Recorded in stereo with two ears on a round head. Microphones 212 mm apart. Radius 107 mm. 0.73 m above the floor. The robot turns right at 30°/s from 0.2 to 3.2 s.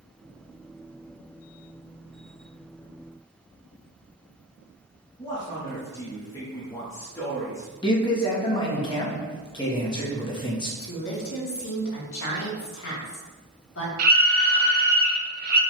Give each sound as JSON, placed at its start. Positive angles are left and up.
{"t": 5.2, "sound": "a man speaking", "side_deg": 15, "distance_m": 1.1}
{"t": 7.8, "sound": "a man speaking", "side_deg": 20, "distance_m": 0.9}
{"t": 10.8, "sound": "a woman speaking", "side_deg": 55, "distance_m": 1.3}
{"t": 14.0, "sound": "a scream", "side_deg": -40, "distance_m": 1.0}